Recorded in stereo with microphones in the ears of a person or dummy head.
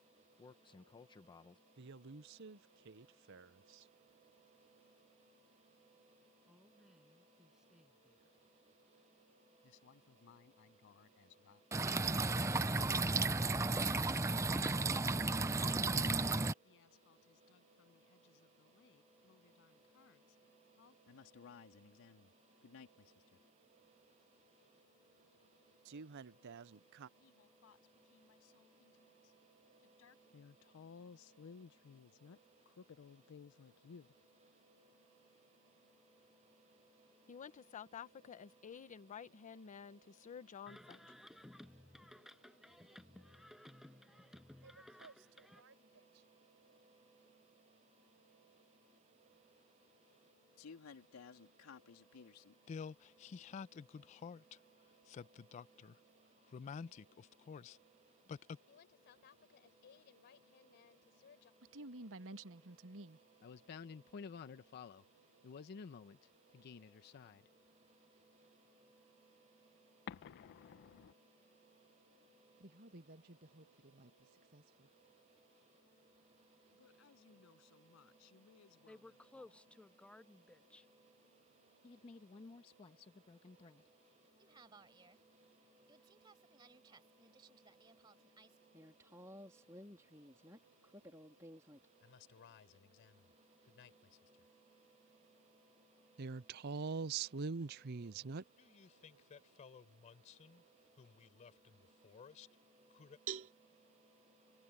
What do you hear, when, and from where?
0.4 s a man speaking: 25° left (ahead or behind)
1.8 s a woman speaking: 65° right (ahead or behind)
6.5 s a woman speaking: centre (ahead or behind)
9.6 s a man speaking: 65° left (ahead or behind)
11.7 s dripping: 15° right (ahead or behind)
16.6 s a woman speaking: 70° left (ahead or behind)
21.1 s a man speaking: 80° left
25.9 s a man speaking: 65° right (ahead or behind)
27.2 s a woman speaking: 90° left
30.3 s a woman speaking: 75° left (ahead or behind)
37.3 s a woman speaking: 40° left (ahead or behind)
40.7 s singing: centre (ahead or behind)
44.6 s a woman speaking: 80° right
50.6 s a man speaking: 85° left
52.7 s a man speaking: 40° left (ahead or behind)
58.7 s a woman speaking: 60° left (ahead or behind)
61.6 s a woman speaking: 75° right (ahead or behind)
63.4 s a man speaking: 55° left (ahead or behind)
70.1 s an explosion: 60° left (ahead or behind)
72.6 s a woman speaking: 55° right (ahead or behind)
76.7 s a woman speaking: 85° left
78.9 s a woman speaking: 5° left (ahead or behind)
81.8 s a woman speaking: 30° left (ahead or behind)
84.4 s a woman speaking: 25° right (ahead or behind)
88.7 s a woman speaking: 20° right (ahead or behind)
92.0 s a man speaking: 65° left (ahead or behind)
96.2 s a woman speaking: 55° right (ahead or behind)
98.6 s a man speaking: 40° left (ahead or behind)
103.3 s a cowbell: 45° right (ahead or behind)